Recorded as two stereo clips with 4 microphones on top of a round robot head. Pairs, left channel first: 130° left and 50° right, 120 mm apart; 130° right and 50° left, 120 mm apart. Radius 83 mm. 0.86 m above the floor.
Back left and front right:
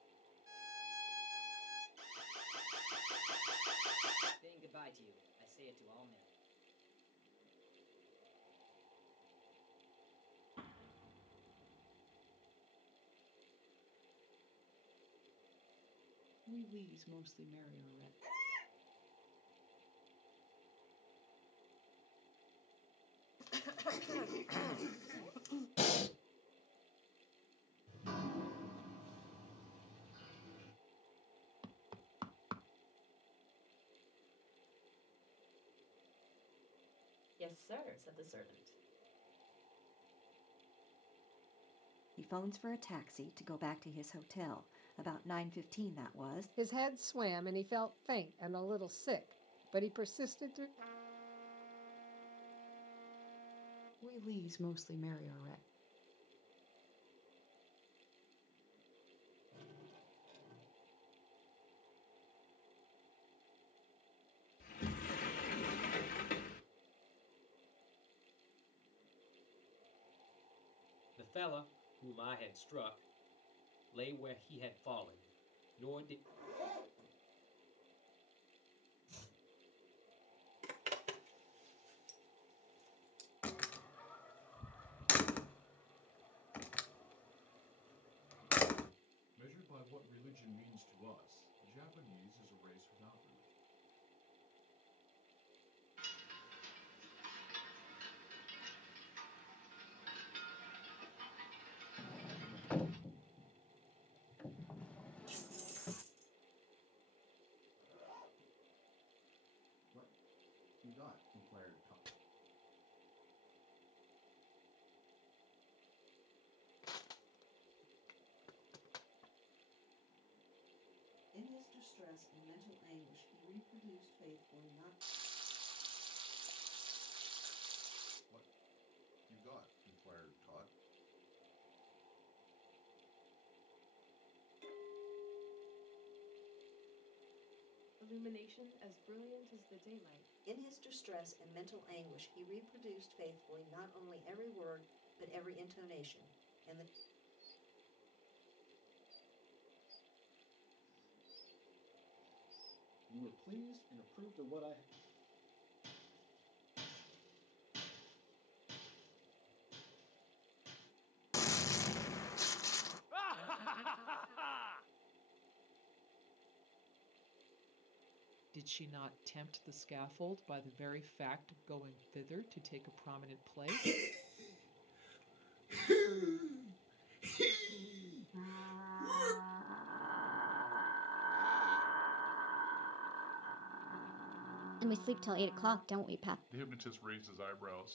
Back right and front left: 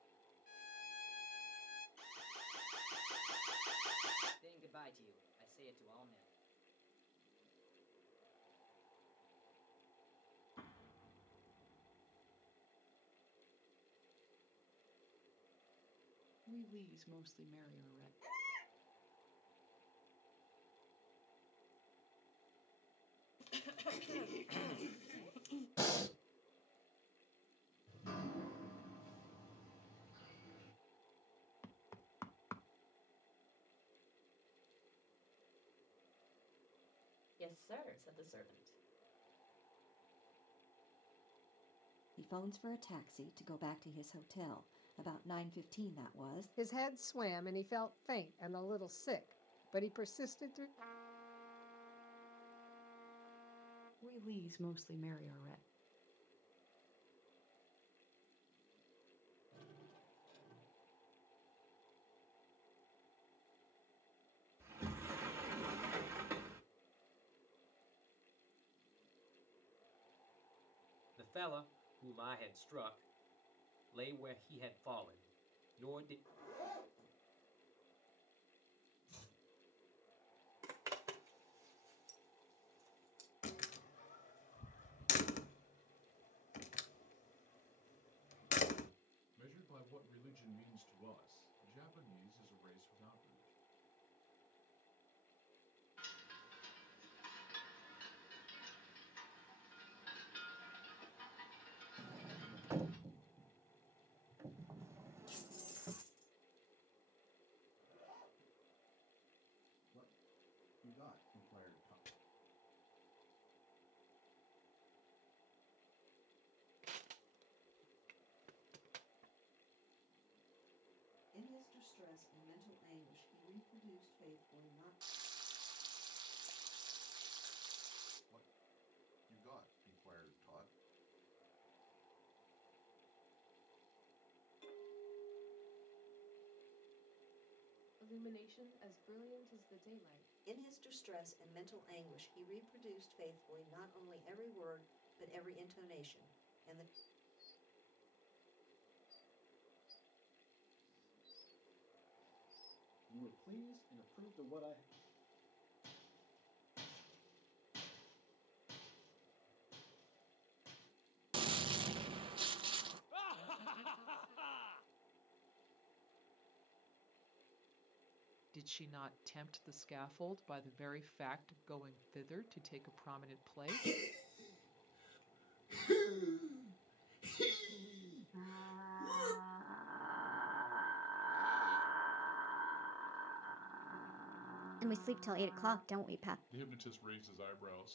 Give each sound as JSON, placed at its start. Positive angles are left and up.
{"t": 0.5, "sound": "a violin", "azimuth_deg": -115, "distance_m": 1.0}
{"t": 2.0, "sound": "an alarm", "azimuth_deg": -50, "distance_m": 4.5}
{"t": 4.4, "sound": "a man speaking", "azimuth_deg": -50, "distance_m": 1.7}
{"t": 10.6, "sound": "an explosion", "azimuth_deg": -75, "distance_m": 1.3}
{"t": 16.5, "sound": "a woman speaking", "azimuth_deg": -45, "distance_m": 1.5}
{"t": 18.2, "sound": "a baby crying", "azimuth_deg": -70, "distance_m": 5.5}
{"t": 23.4, "sound": "throat clearing", "azimuth_deg": -165, "distance_m": 0.8}
{"t": 25.8, "sound": "breathing", "azimuth_deg": 160, "distance_m": 1.0}
{"t": 27.9, "sound": "dripping", "azimuth_deg": -65, "distance_m": 6.5}
{"t": 31.6, "sound": "knocking", "azimuth_deg": -70, "distance_m": 0.8}
{"t": 37.4, "sound": "a woman speaking", "azimuth_deg": -70, "distance_m": 4.0}
{"t": 42.2, "sound": "a woman speaking", "azimuth_deg": -155, "distance_m": 0.7}
{"t": 46.6, "sound": "a woman speaking", "azimuth_deg": -85, "distance_m": 0.5}
{"t": 50.8, "sound": "a trumpet", "azimuth_deg": -35, "distance_m": 0.9}
{"t": 54.0, "sound": "a woman speaking", "azimuth_deg": 170, "distance_m": 1.1}
{"t": 59.5, "sound": "dripping", "azimuth_deg": -75, "distance_m": 7.0}
{"t": 64.6, "sound": "a sliding door", "azimuth_deg": 120, "distance_m": 0.9}
{"t": 71.2, "sound": "a man speaking", "azimuth_deg": 115, "distance_m": 1.4}
{"t": 76.2, "sound": "a zipper", "azimuth_deg": -65, "distance_m": 2.5}
{"t": 79.1, "sound": "chopping", "azimuth_deg": -85, "distance_m": 4.5}
{"t": 80.6, "sound": "a zipper", "azimuth_deg": -20, "distance_m": 1.2}
{"t": 83.4, "sound": "a door slam", "azimuth_deg": -150, "distance_m": 0.8}
{"t": 89.4, "sound": "a man speaking", "azimuth_deg": -80, "distance_m": 7.0}
{"t": 96.0, "sound": "a chime", "azimuth_deg": -50, "distance_m": 3.0}
{"t": 102.0, "sound": "a sliding door", "azimuth_deg": 70, "distance_m": 0.5}
{"t": 105.3, "sound": "keys jangling", "azimuth_deg": -75, "distance_m": 2.5}
{"t": 107.8, "sound": "a zipper", "azimuth_deg": -85, "distance_m": 4.5}
{"t": 109.9, "sound": "a man speaking", "azimuth_deg": -95, "distance_m": 3.0}
{"t": 112.0, "sound": "chopping", "azimuth_deg": -100, "distance_m": 1.0}
{"t": 116.8, "sound": "crushing", "azimuth_deg": 70, "distance_m": 0.5}
{"t": 121.3, "sound": "a woman speaking", "azimuth_deg": -85, "distance_m": 3.5}
{"t": 125.0, "sound": "frying", "azimuth_deg": -5, "distance_m": 0.6}
{"t": 128.3, "sound": "a man speaking", "azimuth_deg": -30, "distance_m": 3.0}
{"t": 134.6, "sound": "a clink", "azimuth_deg": -75, "distance_m": 5.5}
{"t": 138.0, "sound": "a woman speaking", "azimuth_deg": -75, "distance_m": 2.5}
{"t": 140.5, "sound": "a woman speaking", "azimuth_deg": -40, "distance_m": 3.0}
{"t": 146.9, "sound": "dishes clattering", "azimuth_deg": -75, "distance_m": 5.0}
{"t": 153.1, "sound": "a man speaking", "azimuth_deg": -60, "distance_m": 1.7}
{"t": 154.9, "sound": "a rattle", "azimuth_deg": -60, "distance_m": 3.5}
{"t": 161.3, "sound": "a gunshot", "azimuth_deg": 75, "distance_m": 0.6}
{"t": 163.1, "sound": "laughter", "azimuth_deg": -150, "distance_m": 0.5}
{"t": 168.5, "sound": "a woman speaking", "azimuth_deg": -35, "distance_m": 0.7}
{"t": 173.7, "sound": "a gasp", "azimuth_deg": -80, "distance_m": 2.0}
{"t": 178.3, "sound": "frying", "azimuth_deg": -30, "distance_m": 2.0}
{"t": 184.8, "sound": "a woman speaking", "azimuth_deg": -10, "distance_m": 0.5}
{"t": 186.5, "sound": "a man speaking", "azimuth_deg": -120, "distance_m": 1.3}